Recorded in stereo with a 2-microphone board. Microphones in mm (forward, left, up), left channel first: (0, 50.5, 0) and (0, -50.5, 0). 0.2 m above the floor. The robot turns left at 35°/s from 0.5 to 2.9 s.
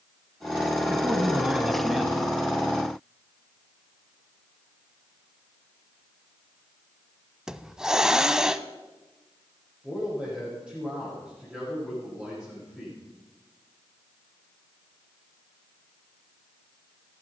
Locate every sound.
0.9 s a man speaking: 15° right (ahead or behind), 1.3 m; by 2.3 s centre (ahead or behind), 1.3 m
7.5 s a hiss: 5° right (ahead or behind), 0.6 m
9.8 s a man speaking: 10° right (ahead or behind), 10 m